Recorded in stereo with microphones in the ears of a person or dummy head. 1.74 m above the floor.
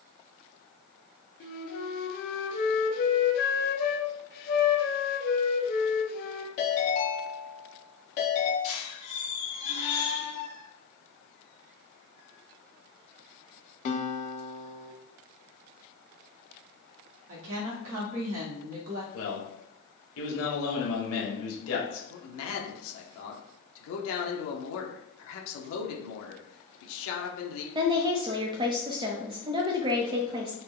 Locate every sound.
1.4 s a flute: 50° left (ahead or behind), 0.7 m
6.6 s a ringtone: 45° left (ahead or behind), 1.5 m
8.6 s a squeak: 35° left (ahead or behind), 1.9 m
13.8 s a guitar: 35° left (ahead or behind), 0.6 m
17.3 s a woman speaking: 80° right, 1.4 m
19.1 s a man speaking: 80° left, 1.7 m
22.1 s a man speaking: 75° left (ahead or behind), 0.9 m
27.8 s a woman speaking: 25° right (ahead or behind), 0.7 m